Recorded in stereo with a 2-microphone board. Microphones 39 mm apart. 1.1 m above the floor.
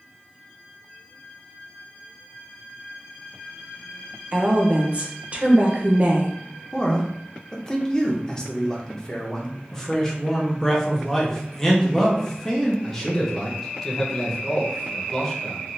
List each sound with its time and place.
4.3 s a woman speaking: 35° right (ahead or behind), 0.8 m
6.7 s a man speaking: 20° left (ahead or behind), 0.7 m
9.7 s a man speaking: 20° left (ahead or behind), 0.7 m
12.8 s a man speaking: 10° left (ahead or behind), 0.7 m